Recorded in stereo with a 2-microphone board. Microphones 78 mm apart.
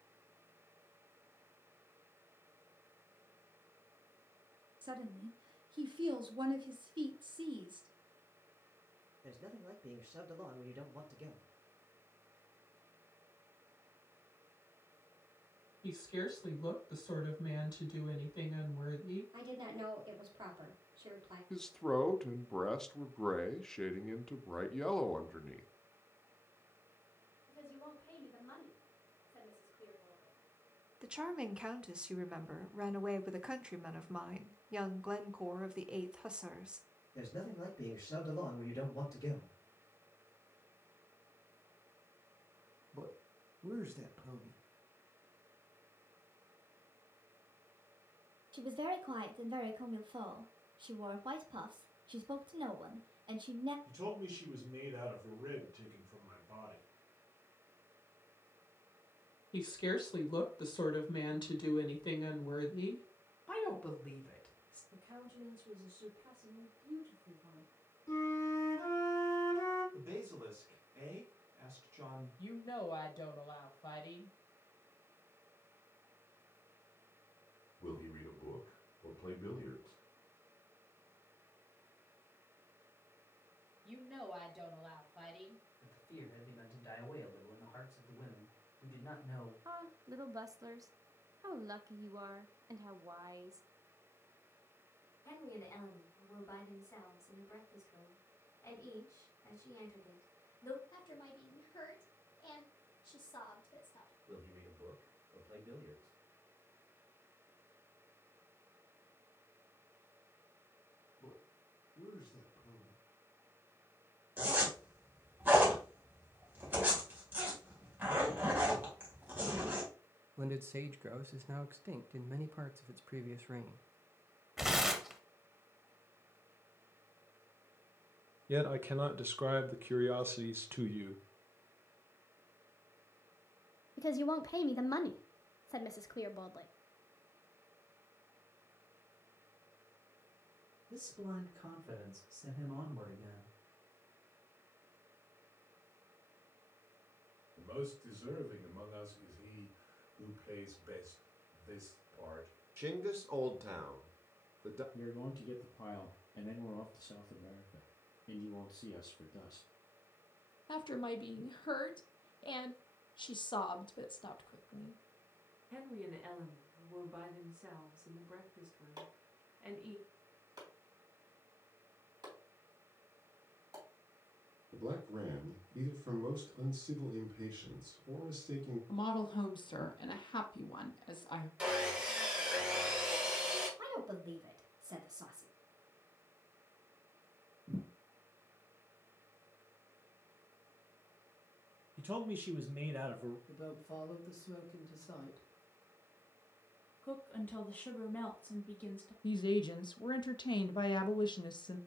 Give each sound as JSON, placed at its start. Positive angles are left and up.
{"t": 4.8, "sound": "a woman speaking", "side_deg": -80, "distance_m": 0.9}
{"t": 9.2, "sound": "a man speaking", "side_deg": -40, "distance_m": 0.8}
{"t": 15.8, "sound": "a woman speaking", "side_deg": 90, "distance_m": 2.5}
{"t": 19.3, "sound": "a woman speaking", "side_deg": -85, "distance_m": 1.6}
{"t": 21.5, "sound": "a man speaking", "side_deg": 5, "distance_m": 0.5}
{"t": 27.5, "sound": "a woman speaking", "side_deg": 35, "distance_m": 3.0}
{"t": 31.0, "sound": "a woman speaking", "side_deg": -15, "distance_m": 0.5}
{"t": 37.1, "sound": "a man speaking", "side_deg": 50, "distance_m": 2.5}
{"t": 42.9, "sound": "a man speaking", "side_deg": -35, "distance_m": 0.9}
{"t": 48.5, "sound": "a woman speaking", "side_deg": -80, "distance_m": 0.8}
{"t": 53.9, "sound": "a man speaking", "side_deg": -50, "distance_m": 1.7}
{"t": 59.5, "sound": "a woman speaking", "side_deg": 75, "distance_m": 1.3}
{"t": 63.5, "sound": "a woman speaking", "side_deg": 20, "distance_m": 1.4}
{"t": 64.9, "sound": "a woman speaking", "side_deg": -70, "distance_m": 1.1}
{"t": 68.1, "sound": "a flute", "side_deg": 45, "distance_m": 3.5}
{"t": 69.9, "sound": "a man speaking", "side_deg": -40, "distance_m": 2.0}
{"t": 72.4, "sound": "a woman speaking", "side_deg": 60, "distance_m": 1.1}
{"t": 77.8, "sound": "a man speaking", "side_deg": 80, "distance_m": 1.6}
{"t": 83.8, "sound": "a woman speaking", "side_deg": -5, "distance_m": 1.9}
{"t": 85.8, "sound": "a man speaking", "side_deg": 35, "distance_m": 2.5}
{"t": 89.7, "sound": "a woman speaking", "side_deg": -50, "distance_m": 0.6}
{"t": 95.2, "sound": "a woman speaking", "side_deg": 45, "distance_m": 3.5}
{"t": 100.9, "sound": "a woman speaking", "side_deg": 75, "distance_m": 1.7}
{"t": 104.2, "sound": "a man speaking", "side_deg": -50, "distance_m": 2.5}
{"t": 111.2, "sound": "a man speaking", "side_deg": 75, "distance_m": 1.9}
{"t": 114.4, "sound": "a zipper", "side_deg": -25, "distance_m": 2.0}
{"t": 120.4, "sound": "a man speaking", "side_deg": -30, "distance_m": 0.5}
{"t": 124.6, "sound": "tearing paper", "side_deg": -5, "distance_m": 0.7}
{"t": 128.5, "sound": "a man speaking", "side_deg": -30, "distance_m": 0.6}
{"t": 134.0, "sound": "a woman speaking", "side_deg": 50, "distance_m": 0.5}
{"t": 140.9, "sound": "a man speaking", "side_deg": -40, "distance_m": 2.0}
{"t": 147.6, "sound": "a man speaking", "side_deg": -45, "distance_m": 2.5}
{"t": 152.8, "sound": "a man speaking", "side_deg": -35, "distance_m": 0.7}
{"t": 154.9, "sound": "a man speaking", "side_deg": 55, "distance_m": 0.7}
{"t": 160.7, "sound": "a woman speaking", "side_deg": 80, "distance_m": 0.6}
{"t": 165.7, "sound": "a woman speaking", "side_deg": -15, "distance_m": 1.7}
{"t": 169.0, "sound": "chopping", "side_deg": -60, "distance_m": 2.5}
{"t": 174.7, "sound": "a man speaking", "side_deg": -75, "distance_m": 1.7}
{"t": 178.9, "sound": "a woman speaking", "side_deg": 80, "distance_m": 0.8}
{"t": 181.6, "sound": "sawing", "side_deg": -15, "distance_m": 1.8}
{"t": 183.8, "sound": "a woman speaking", "side_deg": -55, "distance_m": 1.2}
{"t": 187.7, "sound": "a thud", "side_deg": -45, "distance_m": 3.5}
{"t": 192.0, "sound": "a man speaking", "side_deg": -25, "distance_m": 0.7}
{"t": 193.5, "sound": "a woman speaking", "side_deg": 45, "distance_m": 1.5}
{"t": 197.0, "sound": "a woman speaking", "side_deg": 20, "distance_m": 1.5}
{"t": 199.2, "sound": "a woman speaking", "side_deg": 75, "distance_m": 0.5}